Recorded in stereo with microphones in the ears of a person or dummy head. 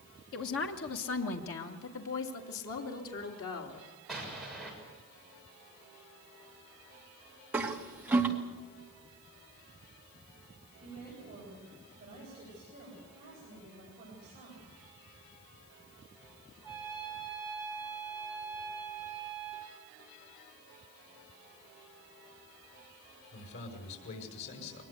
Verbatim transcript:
It was not until the sun went down that the boys let the slow little turtle go. My father is pleased to say so.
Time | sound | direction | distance
0.3 | a woman speaking | 70° left (ahead or behind) | 1.3 m
4.1 | an explosion | centre (ahead or behind) | 6.5 m
7.5 | a toilet flushing | 5° right (ahead or behind) | 2.5 m
10.8 | a woman speaking | 30° right (ahead or behind) | 9 m
16.6 | a trumpet | 15° right (ahead or behind) | 4 m
23.3 | a man speaking | 70° left (ahead or behind) | 6 m